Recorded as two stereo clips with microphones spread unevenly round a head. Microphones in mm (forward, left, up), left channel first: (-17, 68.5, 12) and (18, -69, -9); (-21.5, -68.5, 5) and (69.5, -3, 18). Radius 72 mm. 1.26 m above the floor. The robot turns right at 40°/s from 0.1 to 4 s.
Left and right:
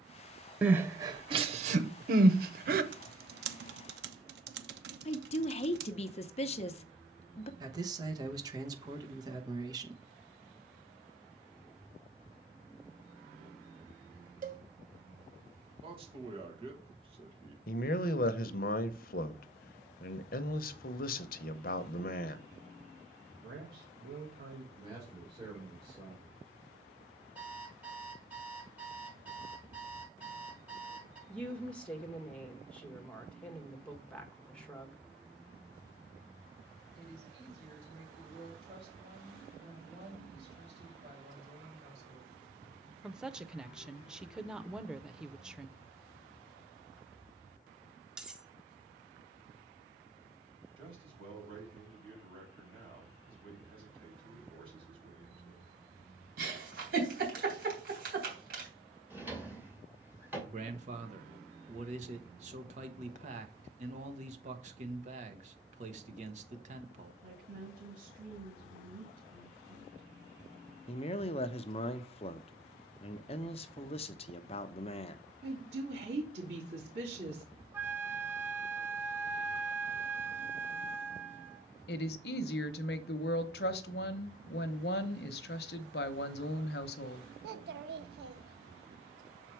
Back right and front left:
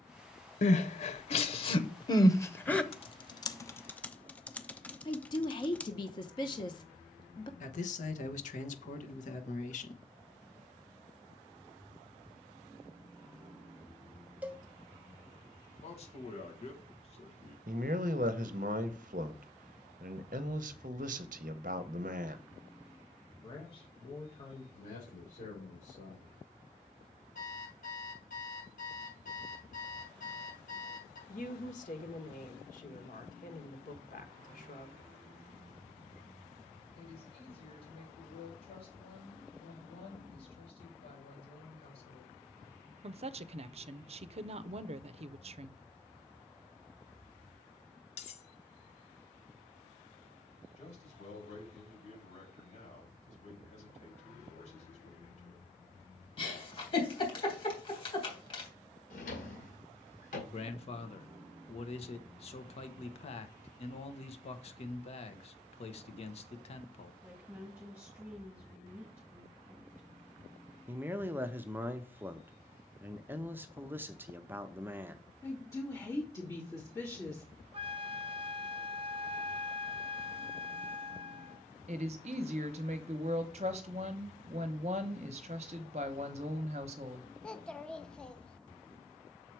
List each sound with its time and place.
0.6 s crying: 155° right, 0.8 m; by 2.8 s 65° right, 0.8 m
2.9 s typing on a keyboard: 110° right, 0.8 m; by 5.9 s 65° right, 0.8 m
5.0 s a woman speaking: 155° left, 0.7 m
7.6 s a man speaking: 140° right, 1.1 m
14.4 s a cowbell: 40° right, 1.1 m
15.8 s a man speaking: 125° right, 1.6 m
17.7 s a man speaking: 75° left, 0.7 m
23.4 s a man speaking: 100° right, 1.5 m
24.8 s a man speaking: 140° right, 4 m
27.4 s an alarm clock: 155° right, 5 m
31.3 s a woman speaking: 175° right, 1.3 m
37.0 s a woman speaking: 125° right, 6 m
43.0 s a woman speaking: 5° left, 0.5 m
48.2 s cutlery clinking: 170° right, 0.7 m
50.8 s a man speaking: 130° right, 6 m
56.4 s a giggle: 105° right, 3 m
59.1 s a drawer: 155° right, 2.5 m
60.5 s a man speaking: 115° right, 1.2 m
67.2 s a woman speaking: 40° right, 1.6 m
70.9 s a man speaking: 105° left, 0.6 m
75.4 s a woman speaking: 85° right, 2.5 m
77.7 s a flute: 5° left, 0.7 m
81.9 s a woman speaking: 85° left, 0.8 m
87.4 s a child speaking: 60° right, 0.9 m